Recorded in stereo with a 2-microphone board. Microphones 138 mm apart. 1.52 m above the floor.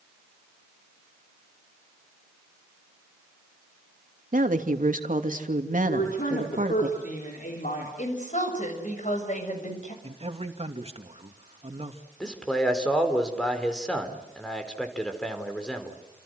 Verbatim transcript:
Now the Hebrews call this food manna, with a particle. being in a mind, insulted because they had been kept. In every thunderstorm, enough. This play I saw was by his son, and I expected a family resemblance.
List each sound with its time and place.
4.3 s a woman speaking: 70° right (ahead or behind), 2.5 m
5.9 s a woman speaking: 75° left (ahead or behind), 4.5 m
8.0 s a woman speaking: 60° left (ahead or behind), 7.5 m
10.0 s a man speaking: 45° right (ahead or behind), 3 m
12.2 s a man speaking: 5° left (ahead or behind), 4.5 m